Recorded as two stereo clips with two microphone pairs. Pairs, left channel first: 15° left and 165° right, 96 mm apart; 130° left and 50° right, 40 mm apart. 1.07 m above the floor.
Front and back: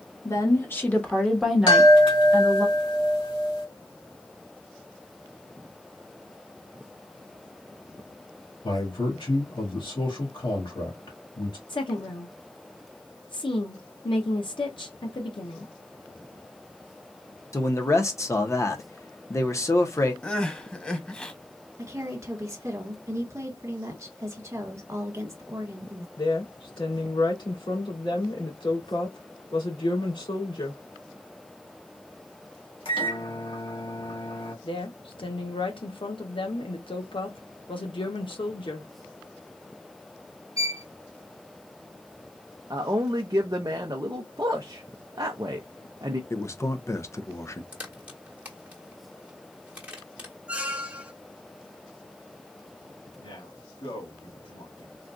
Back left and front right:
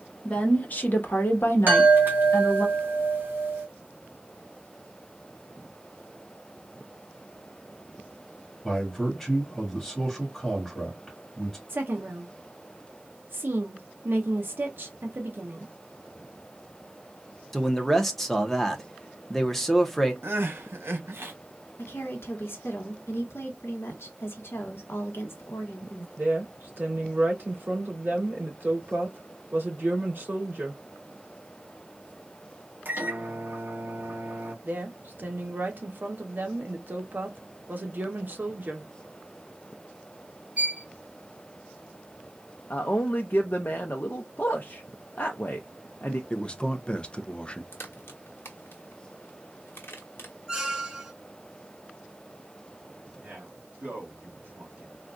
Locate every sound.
0.2 s a woman speaking: 70° left, 1.2 m; by 2.7 s 140° left, 1.4 m
1.7 s a chime: 10° right, 2 m
8.6 s a man speaking: 50° left, 1.7 m
11.7 s a woman speaking: 15° right, 0.6 m
17.5 s a man speaking: 50° left, 0.7 m
20.2 s crying: 65° right, 0.8 m
21.8 s a woman speaking: 140° left, 1.4 m
26.2 s a woman speaking: 10° right, 2.5 m
32.9 s a microwave: 10° right, 1.3 m
34.6 s a woman speaking: 15° right, 1.0 m
40.6 s a violin: 5° left, 0.7 m
42.7 s a man speaking: 160° left, 0.5 m
46.3 s a man speaking: 75° left, 0.5 m
47.7 s a crack: 125° left, 1.2 m
50.5 s a squeak: 105° right, 0.9 m
53.2 s a man speaking: 10° right, 2.0 m